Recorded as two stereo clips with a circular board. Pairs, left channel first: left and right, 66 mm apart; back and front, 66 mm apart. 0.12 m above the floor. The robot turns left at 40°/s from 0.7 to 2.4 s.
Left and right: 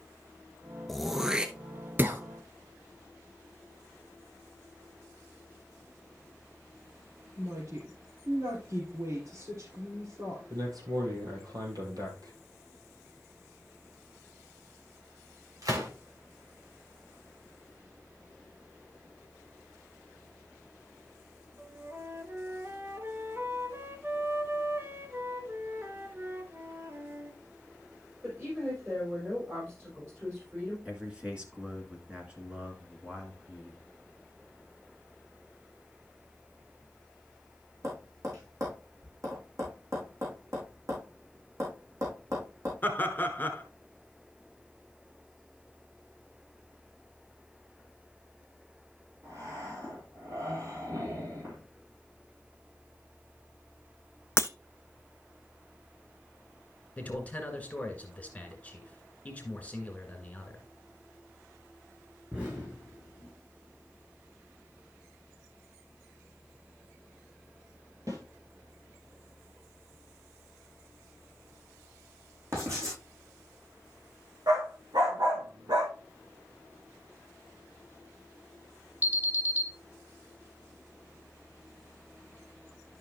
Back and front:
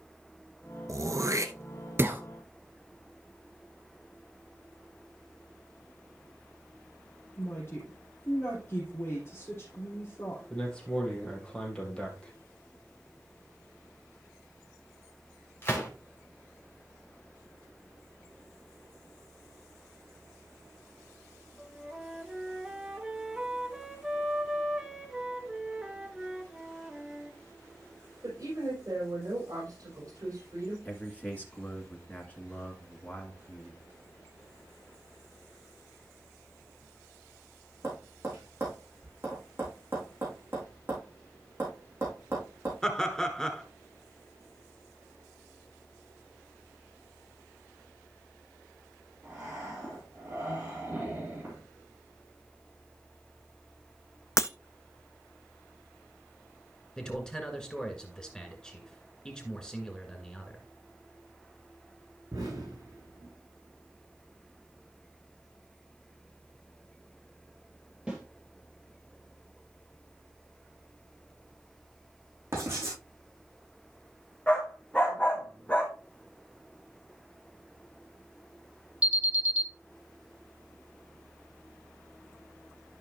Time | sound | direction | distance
0.9 | throat clearing | 5° left | 0.8 m
7.4 | a woman speaking | 130° right | 4 m
10.5 | a man speaking | 105° right | 3 m
15.6 | a gunshot | 125° right | 2.5 m
21.6 | a flute | 75° right | 1.0 m
28.2 | a woman speaking | 40° right | 5.5 m
30.9 | a man speaking | 145° right | 1.8 m
37.8 | tapping | 55° right | 4.5 m
42.8 | laughter | 110° left | 1.2 m
49.2 | breathing | 65° right | 4 m
54.4 | breaking glass | 140° left | 0.5 m
57.0 | a man speaking | 120° left | 1.7 m
62.3 | an explosion | 25° right | 7 m
68.1 | a snare drum | 75° right | 3 m
72.5 | writing | 50° right | 4.5 m
74.5 | a dog barking | 105° right | 2.5 m
79.0 | an alarm | 55° right | 0.8 m